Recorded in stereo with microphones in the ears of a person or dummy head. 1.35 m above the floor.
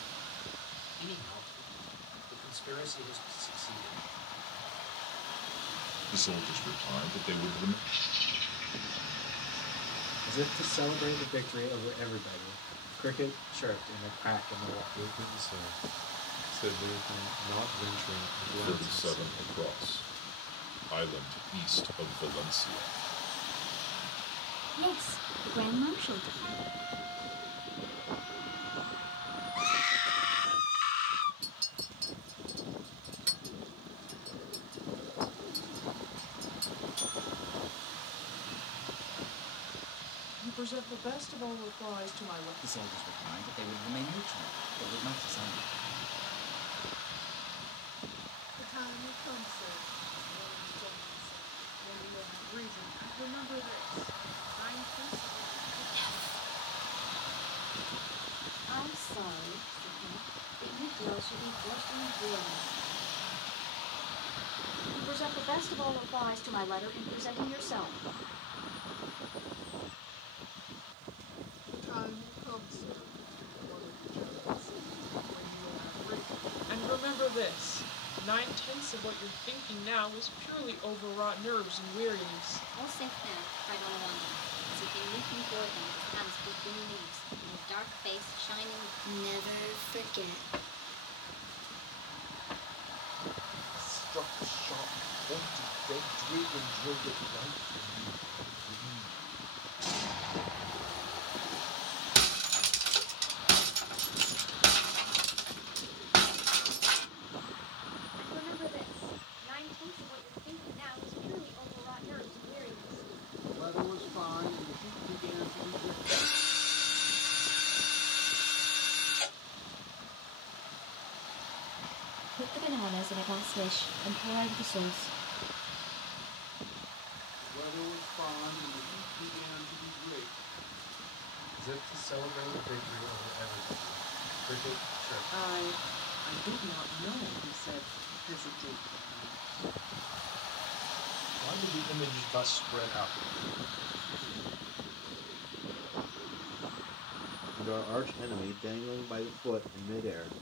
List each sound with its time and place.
1.0 s a man speaking: 55° left (ahead or behind), 1.4 m
6.1 s a man speaking: 30° left (ahead or behind), 0.9 m
7.8 s a bird: 60° left (ahead or behind), 2 m
10.3 s a man speaking: 75° left (ahead or behind), 1.3 m
14.9 s a man speaking: 35° right (ahead or behind), 0.5 m
18.6 s a man speaking: 30° left (ahead or behind), 0.9 m
24.8 s a woman speaking: 65° right (ahead or behind), 0.6 m
26.4 s a flute: 10° right (ahead or behind), 0.8 m
29.6 s a scream: 50° left (ahead or behind), 0.8 m
31.4 s a clink: 25° right (ahead or behind), 0.7 m
37.0 s a buzzer: 10° right (ahead or behind), 1.6 m
40.4 s a woman speaking: centre (ahead or behind), 0.8 m
42.6 s a man speaking: 15° left (ahead or behind), 0.8 m
48.6 s a woman speaking: 50° left (ahead or behind), 1.3 m
53.0 s a woman speaking: 60° right (ahead or behind), 0.7 m
55.9 s whispering: 20° right (ahead or behind), 0.8 m
58.7 s a woman speaking: 30° left (ahead or behind), 1.1 m
64.9 s a woman speaking: 50° left (ahead or behind), 1.2 m
71.7 s a woman speaking: 70° left (ahead or behind), 1.7 m
76.7 s a woman speaking: 35° left (ahead or behind), 1.0 m
82.8 s a woman speaking: 40° left (ahead or behind), 0.8 m
89.0 s a woman speaking: 50° right (ahead or behind), 0.7 m
90.5 s a drawer: 5° left (ahead or behind), 0.7 m
93.7 s a man speaking: centre (ahead or behind), 0.6 m
99.8 s an explosion: centre (ahead or behind), 0.6 m
102.2 s breaking glass: 50° right (ahead or behind), 0.7 m
108.2 s a woman speaking: centre (ahead or behind), 0.6 m
113.5 s a man speaking: 80° left, 1.1 m
116.0 s a drill: 40° left (ahead or behind), 1.4 m
122.4 s a woman speaking: 25° right (ahead or behind), 0.8 m
127.4 s a man speaking: 55° left (ahead or behind), 1.2 m
131.6 s a man speaking: 75° left (ahead or behind), 1.8 m
135.3 s a woman speaking: 25° left (ahead or behind), 0.9 m
141.4 s a man speaking: 75° left (ahead or behind), 1.6 m
147.6 s a man speaking: 10° right (ahead or behind), 0.5 m